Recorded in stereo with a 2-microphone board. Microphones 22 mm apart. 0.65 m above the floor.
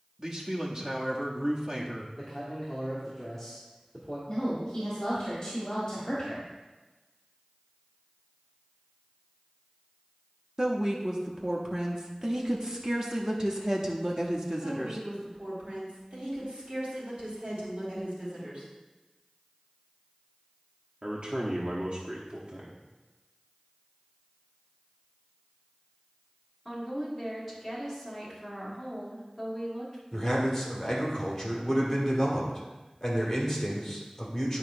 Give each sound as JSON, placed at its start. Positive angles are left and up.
{"t": 0.2, "sound": "a man speaking", "side_deg": -25, "distance_m": 1.2}
{"t": 2.2, "sound": "a man speaking", "side_deg": 5, "distance_m": 1.4}
{"t": 4.3, "sound": "a woman speaking", "side_deg": 30, "distance_m": 1.5}
{"t": 10.6, "sound": "a woman speaking", "side_deg": -30, "distance_m": 0.9}
{"t": 14.6, "sound": "a woman speaking", "side_deg": -65, "distance_m": 3.5}
{"t": 21.0, "sound": "a man speaking", "side_deg": -50, "distance_m": 1.0}
{"t": 26.6, "sound": "a woman speaking", "side_deg": -10, "distance_m": 2.0}
{"t": 30.1, "sound": "a man speaking", "side_deg": 10, "distance_m": 2.0}